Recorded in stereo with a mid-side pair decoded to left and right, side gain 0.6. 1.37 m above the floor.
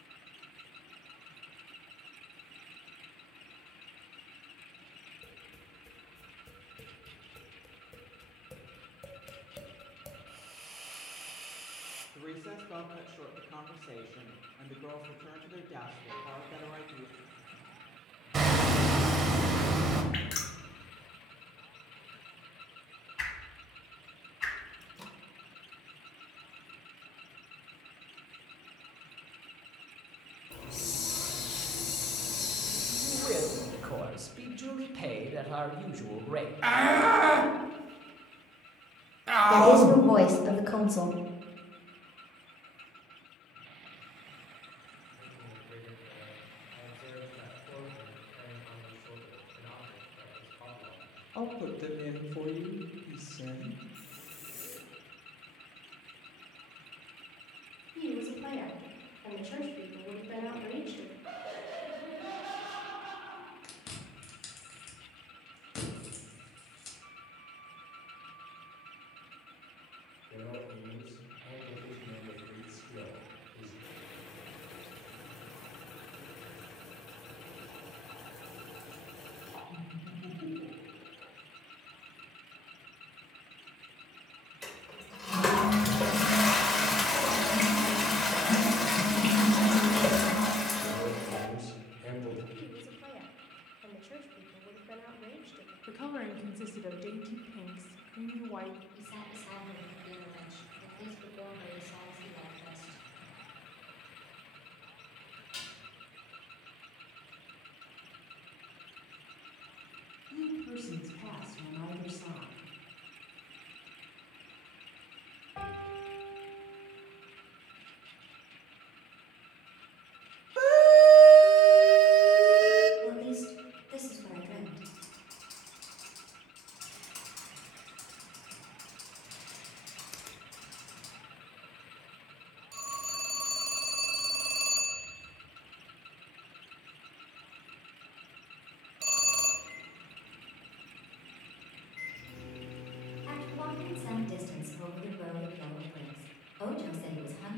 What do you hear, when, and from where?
5.2 s tapping: 10° left, 0.7 m
10.3 s a hiss: 25° right, 0.7 m
12.2 s a woman speaking: 5° left, 0.5 m
16.1 s a violin: 50° right, 0.7 m
18.3 s hammering: 40° right, 0.7 m
20.1 s dripping: 65° left, 1.1 m
23.2 s a whoosh: 40° left, 1.2 m
24.8 s a microwave: 5° left, 0.6 m
30.5 s a hiss: 65° left, 0.9 m
33.0 s a man speaking: 30° right, 0.7 m
36.6 s a shout: 30° right, 0.7 m
39.5 s a woman speaking: 30° left, 0.8 m
45.2 s a man speaking: 65° left, 1.4 m
51.4 s a woman speaking: 65° left, 0.6 m
53.9 s a zipper: 50° left, 1.2 m
58.0 s a woman speaking: 65° left, 1.4 m
61.2 s laughter: 60° right, 0.9 m
63.6 s chewing: 50° left, 1.4 m
67.0 s a flute: 60° left, 1.0 m
70.3 s a man speaking: 65° left, 1.7 m
73.8 s boiling: 45° left, 1.5 m
79.7 s laughter: 60° left, 1.6 m
84.6 s a toilet flushing: 15° left, 0.7 m
90.8 s a man speaking: 40° left, 1.1 m
92.5 s a woman speaking: 10° right, 0.6 m
95.9 s a woman speaking: 30° left, 0.5 m
98.9 s a woman speaking: 65° left, 1.6 m
105.5 s dishes clattering: 60° left, 1.3 m
110.3 s a woman speaking: 40° left, 1.3 m
115.6 s a piano: 40° left, 1.0 m
120.6 s a scream: 70° right, 0.5 m
123.0 s a woman speaking: 60° left, 1.4 m
124.8 s typing on a keyboard: 70° left, 1.8 m
130.1 s a finger snap: 30° left, 0.6 m
132.7 s a phone ringing: 65° right, 0.9 m
139.6 s a microwave: 60° left, 1.8 m
143.3 s a woman speaking: 65° left, 1.7 m